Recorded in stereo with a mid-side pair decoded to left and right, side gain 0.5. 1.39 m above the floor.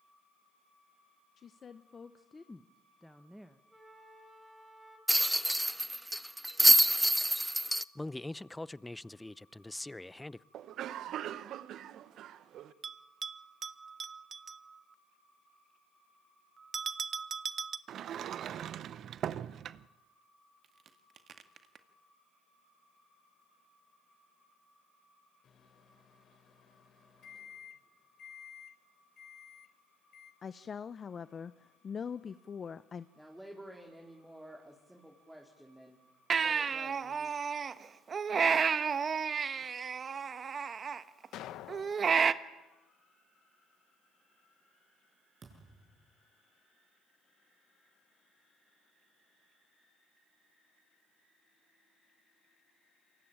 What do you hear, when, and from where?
1.4 s a woman speaking: 50° left, 1.2 m; by 3.6 s 10° right, 1.7 m
3.7 s a flute: 10° right, 5 m
5.1 s a rattle: 5° right, 0.7 m
8.0 s a man speaking: 10° left, 0.7 m
10.5 s a cough: 65° right, 1.3 m
12.8 s a bell: 35° right, 1.0 m
17.9 s a sliding door: 55° right, 0.8 m
20.6 s a crack: 45° right, 2.0 m
25.4 s a microwave: 50° left, 5.5 m
30.4 s a woman speaking: 35° left, 0.8 m
33.1 s a woman speaking: 5° right, 4 m
36.3 s a baby crying: 40° right, 1.2 m
41.3 s an explosion: 70° left, 1.4 m
45.4 s a thud: 40° right, 7 m